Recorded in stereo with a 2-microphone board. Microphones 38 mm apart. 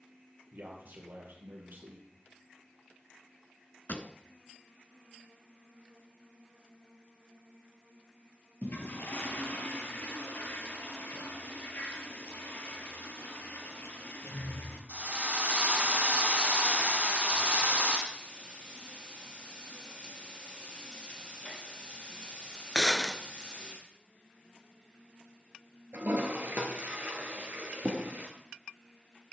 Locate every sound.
0.5 s a man speaking: 60° right (ahead or behind), 3 m
3.9 s a pop: 45° left (ahead or behind), 0.6 m
8.6 s a toilet flushing: 60° left (ahead or behind), 1.9 m
14.9 s a drill: 55° right (ahead or behind), 6 m
18.1 s frying: 40° left (ahead or behind), 4 m
22.8 s a gunshot: centre (ahead or behind), 0.5 m
25.9 s a toilet flushing: 55° right (ahead or behind), 1.8 m